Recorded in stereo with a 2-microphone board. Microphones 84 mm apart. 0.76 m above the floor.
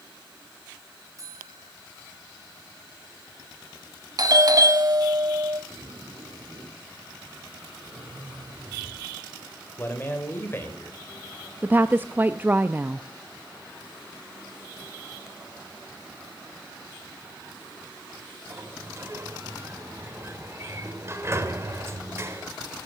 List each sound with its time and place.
1.2 s a buzzer: 40° right (ahead or behind), 5 m
4.2 s a doorbell: 50° right (ahead or behind), 1.3 m
5.7 s a zipper: 70° right (ahead or behind), 2.5 m
9.8 s a man speaking: 25° left (ahead or behind), 3 m
11.6 s a woman speaking: 20° right (ahead or behind), 0.5 m
18.5 s a sliding door: 35° right (ahead or behind), 1.5 m